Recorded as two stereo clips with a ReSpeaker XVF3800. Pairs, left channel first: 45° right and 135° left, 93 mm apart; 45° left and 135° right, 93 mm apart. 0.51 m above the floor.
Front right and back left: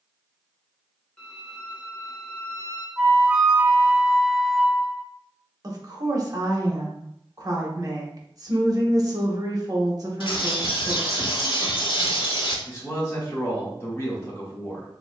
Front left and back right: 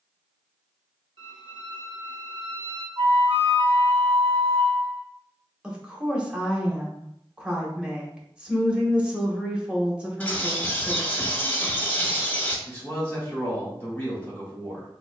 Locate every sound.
1.2 s a violin: 120° right, 0.9 m
3.0 s a flute: 135° right, 0.8 m
5.6 s a woman speaking: 150° left, 0.9 m
10.2 s a bird: 25° right, 0.7 m
12.7 s a man speaking: 10° right, 1.1 m